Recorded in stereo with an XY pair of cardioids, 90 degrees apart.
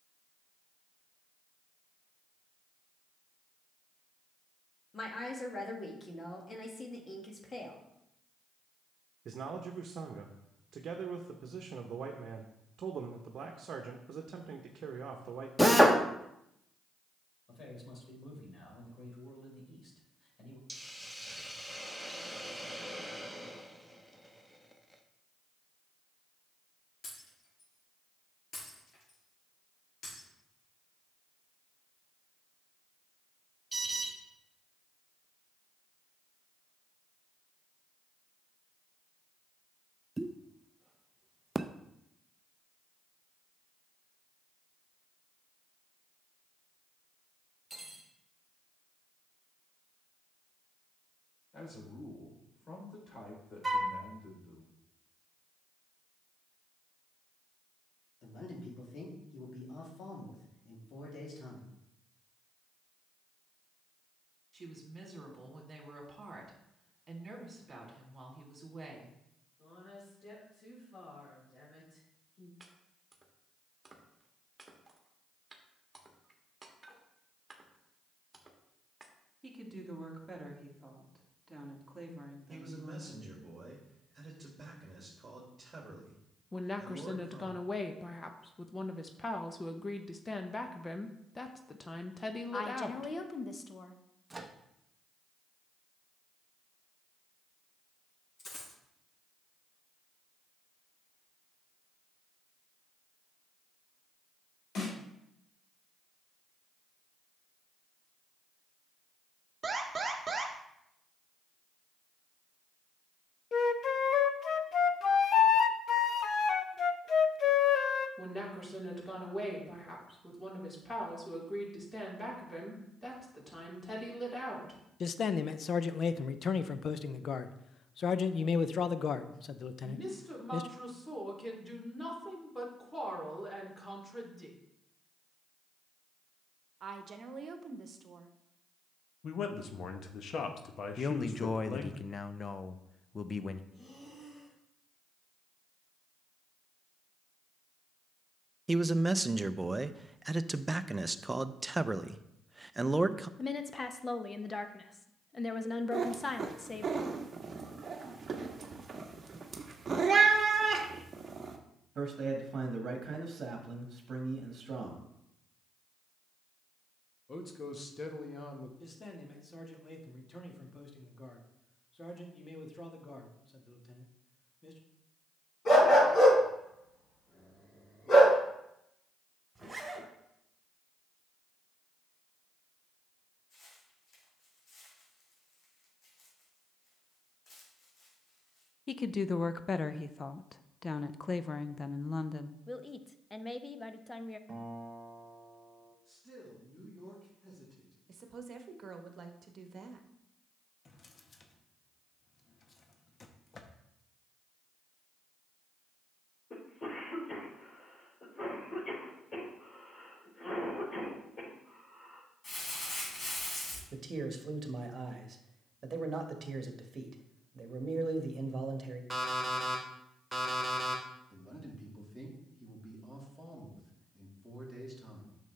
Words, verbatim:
My eyes are rather weak, you know, and I see the ink is pale. His knowledge of Usanga, together with the position of the white man, told him that the black sergeant was attempting to carry off the white man. Affairs must be moving now in the great world in the east, and he will... As a rule, from the type that demanded the... The London people think he will be off Falmouth in four days' time. She was miserable when they were apart, and nervous about him while he was away. Gone a step too far, damn it. He... He could do the work better, he thought, down in Clavering. He was a messenger boy and a tobacconist called Taberley. When Lackerson had gone away, perhaps, with one of his pals who agreed to stand back of him, that's the time Teddy let out. I generally open this door. When Nackerson had gone away, perhaps, with one of his pals who agreed to stand back of him, that's the time Teddy lit out. Just then they met Sergeant Latham returning from posting the guard. Sergeant, you may withdraw the guard, said the lieutenant. Mister Montresor can do nothing but quarrel and contradict. I generally open this door. We went this morning to the shops to buy shoes. The only joy that he can now know will be when he was a messenger boy at a tobacconist called Taberley, and Lord Com- The minutes passed slowly in the darkness, and there was an unbroken silence save First they had to find the right kind of sapling, springy and strong. Oates goes steadily on with... Just then they met Sergeant Latham returning from posting the guard. Sergeant, you may withdraw the guard, said the lieutenant. Mister He could do the work better, he thought, down at Clavering than in London. We'll eat, and maybe by the time we're... Still, New York hesitated. I suppose every girl would like to do that. The tears flew to my eyes, but they were not the tears of defeat. They were merely the involuntary... The London people think he will be off Falmouth in four days' time.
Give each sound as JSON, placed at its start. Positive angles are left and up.
{"t": 4.9, "sound": "a woman speaking", "azimuth_deg": 40, "distance_m": 1.9}
{"t": 9.2, "sound": "a man speaking", "azimuth_deg": -65, "distance_m": 0.9}
{"t": 15.6, "sound": "a drill", "azimuth_deg": 10, "distance_m": 1.3}
{"t": 17.5, "sound": "a man speaking", "azimuth_deg": 45, "distance_m": 4.5}
{"t": 20.7, "sound": "a hiss", "azimuth_deg": 5, "distance_m": 1.2}
{"t": 27.0, "sound": "breaking glass", "azimuth_deg": 70, "distance_m": 5.0}
{"t": 33.7, "sound": "an alarm", "azimuth_deg": -10, "distance_m": 3.5}
{"t": 40.2, "sound": "a pop", "azimuth_deg": -20, "distance_m": 0.6}
{"t": 47.7, "sound": "cutlery clinking", "azimuth_deg": -5, "distance_m": 2.5}
{"t": 51.5, "sound": "a man speaking", "azimuth_deg": 50, "distance_m": 3.5}
{"t": 53.6, "sound": "a flute", "azimuth_deg": -25, "distance_m": 1.2}
{"t": 58.2, "sound": "a man speaking", "azimuth_deg": 65, "distance_m": 3.0}
{"t": 64.5, "sound": "a woman speaking", "azimuth_deg": -35, "distance_m": 3.0}
{"t": 69.6, "sound": "a woman speaking", "azimuth_deg": 40, "distance_m": 4.5}
{"t": 72.6, "sound": "chopping", "azimuth_deg": -25, "distance_m": 1.6}
{"t": 79.4, "sound": "a woman speaking", "azimuth_deg": -10, "distance_m": 2.5}
{"t": 82.5, "sound": "a man speaking", "azimuth_deg": -35, "distance_m": 2.0}
{"t": 86.5, "sound": "a woman speaking", "azimuth_deg": 25, "distance_m": 0.8}
{"t": 92.5, "sound": "a woman speaking", "azimuth_deg": 40, "distance_m": 1.1}
{"t": 94.3, "sound": "a microwave", "azimuth_deg": -20, "distance_m": 1.0}
{"t": 98.4, "sound": "a dropped coin", "azimuth_deg": 45, "distance_m": 5.0}
{"t": 104.8, "sound": "a snare drum", "azimuth_deg": 70, "distance_m": 4.0}
{"t": 109.6, "sound": "an alarm", "azimuth_deg": -35, "distance_m": 1.5}
{"t": 113.5, "sound": "a flute", "azimuth_deg": 55, "distance_m": 0.6}
{"t": 118.2, "sound": "a woman speaking", "azimuth_deg": 15, "distance_m": 4.0}
{"t": 125.0, "sound": "a man speaking", "azimuth_deg": 60, "distance_m": 0.6}
{"t": 129.8, "sound": "a woman speaking", "azimuth_deg": 10, "distance_m": 2.5}
{"t": 136.8, "sound": "a woman speaking", "azimuth_deg": -55, "distance_m": 1.1}
{"t": 139.2, "sound": "a man speaking", "azimuth_deg": 65, "distance_m": 1.0}
{"t": 141.0, "sound": "a man speaking", "azimuth_deg": 45, "distance_m": 0.7}
{"t": 143.7, "sound": "breathing", "azimuth_deg": 40, "distance_m": 4.0}
{"t": 148.7, "sound": "a man speaking", "azimuth_deg": -20, "distance_m": 0.6}
{"t": 153.4, "sound": "a woman speaking", "azimuth_deg": 30, "distance_m": 0.9}
{"t": 155.9, "sound": "a cat meowing", "azimuth_deg": -45, "distance_m": 1.1}
{"t": 161.9, "sound": "a man speaking", "azimuth_deg": -55, "distance_m": 1.5}
{"t": 167.3, "sound": "a man speaking", "azimuth_deg": 35, "distance_m": 1.4}
{"t": 168.8, "sound": "a man speaking", "azimuth_deg": 30, "distance_m": 1.7}
{"t": 175.7, "sound": "a dog barking", "azimuth_deg": 55, "distance_m": 4.5}
{"t": 179.6, "sound": "a zipper", "azimuth_deg": -15, "distance_m": 3.5}
{"t": 183.5, "sound": "footsteps", "azimuth_deg": 60, "distance_m": 3.5}
{"t": 188.9, "sound": "a woman speaking", "azimuth_deg": 40, "distance_m": 0.5}
{"t": 192.7, "sound": "a woman speaking", "azimuth_deg": 15, "distance_m": 0.8}
{"t": 194.5, "sound": "a guitar", "azimuth_deg": -20, "distance_m": 2.5}
{"t": 196.1, "sound": "a man speaking", "azimuth_deg": 0, "distance_m": 3.5}
{"t": 198.1, "sound": "a woman speaking", "azimuth_deg": -55, "distance_m": 1.2}
{"t": 200.8, "sound": "a drawer", "azimuth_deg": 40, "distance_m": 1.0}
{"t": 206.5, "sound": "a cough", "azimuth_deg": 40, "distance_m": 4.5}
{"t": 212.4, "sound": "crumpling", "azimuth_deg": 50, "distance_m": 4.5}
{"t": 213.9, "sound": "a man speaking", "azimuth_deg": -50, "distance_m": 1.5}
{"t": 219.1, "sound": "an alarm clock", "azimuth_deg": -5, "distance_m": 2.5}
{"t": 221.3, "sound": "a man speaking", "azimuth_deg": 5, "distance_m": 3.0}